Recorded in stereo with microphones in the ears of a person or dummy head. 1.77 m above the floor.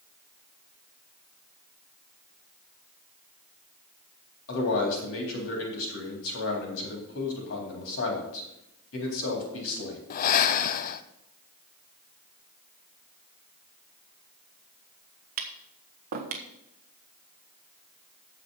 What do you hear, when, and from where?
4.5 s a man speaking: 75° left (ahead or behind), 3.5 m
10.1 s breathing: 50° left (ahead or behind), 0.7 m
15.4 s tapping: 45° right (ahead or behind), 1.2 m